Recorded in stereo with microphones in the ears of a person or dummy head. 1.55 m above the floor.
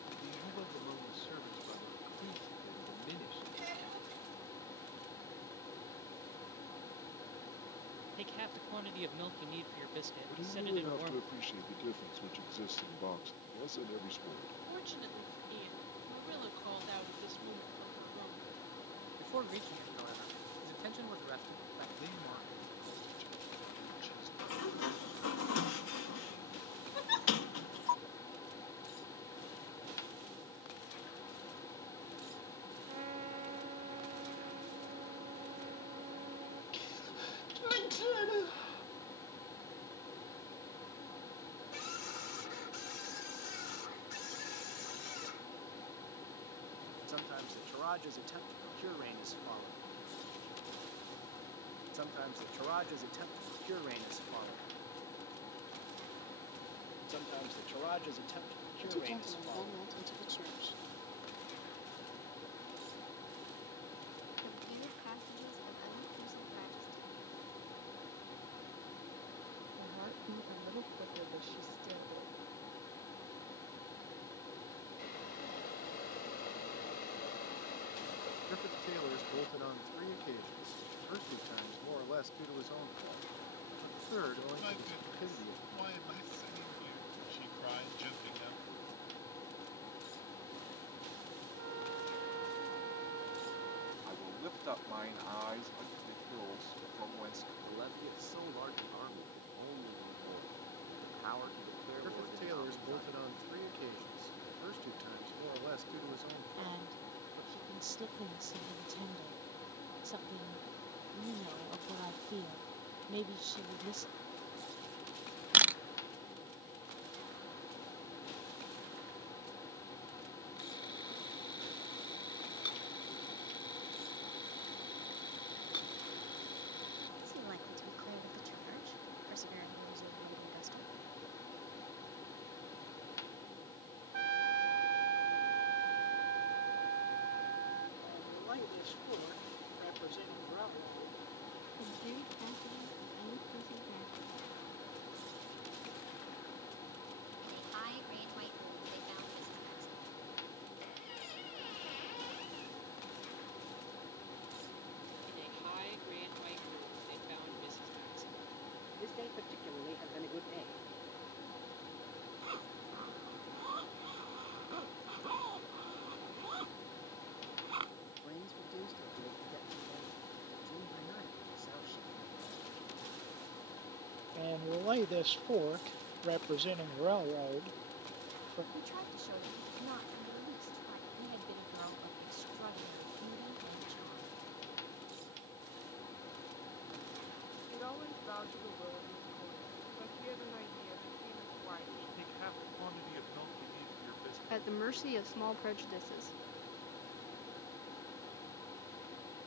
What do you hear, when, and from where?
0.2 s a man speaking: 60° left (ahead or behind)
3.5 s a child speaking: 45° right (ahead or behind)
8.2 s a man speaking: 40° right (ahead or behind)
10.3 s a man speaking: 40° left (ahead or behind)
14.7 s a woman speaking: 70° right (ahead or behind)
19.2 s a man speaking: 60° right (ahead or behind)
22.0 s a man speaking: 65° left (ahead or behind)
24.4 s a sliding door: 80° left
26.9 s a giggle: 65° left (ahead or behind)
32.9 s a trumpet: 35° right (ahead or behind)
36.7 s a sneeze: 25° left (ahead or behind)
41.7 s a scream: 55° left (ahead or behind)
47.1 s a man speaking: 75° right (ahead or behind)
51.9 s a man speaking: 55° right (ahead or behind)
57.1 s a man speaking: 35° left (ahead or behind)
58.8 s a woman speaking: 15° left (ahead or behind)
64.4 s a woman speaking: 75° left (ahead or behind)
69.8 s a woman speaking: 65° right (ahead or behind)
75.0 s boiling: 50° left (ahead or behind)
78.5 s a man speaking: 75° left (ahead or behind)
84.6 s a man speaking: 65° left (ahead or behind)
91.5 s a violin: 55° right (ahead or behind)
94.0 s a man speaking: 20° right (ahead or behind)
97.7 s a man speaking: 55° right (ahead or behind)
102.0 s a man speaking: 70° right (ahead or behind)
106.6 s a woman speaking: 25° right (ahead or behind)
115.5 s a camera shutter: 10° right (ahead or behind)
120.6 s a camera shutter: 25° left (ahead or behind)
127.2 s a woman speaking: 60° right (ahead or behind)
134.1 s a trumpet: 60° right (ahead or behind)
138.0 s a man speaking: 85° left
141.8 s a woman speaking: 35° left (ahead or behind)
147.4 s a woman speaking: 75° right (ahead or behind)
150.8 s a squeak: 45° left (ahead or behind)
155.3 s a woman speaking: 40° right (ahead or behind)
159.0 s a man speaking: 5° left (ahead or behind)
162.4 s a zipper: 25° right (ahead or behind)
168.0 s a man speaking: 15° left (ahead or behind)
174.3 s a man speaking: 30° right (ahead or behind)
178.7 s a woman speaking: 70° right (ahead or behind)
181.2 s a woman speaking: 85° right
187.7 s a woman speaking: 15° left (ahead or behind)
192.2 s a man speaking: 65° left (ahead or behind)
194.5 s a woman speaking: 55° left (ahead or behind)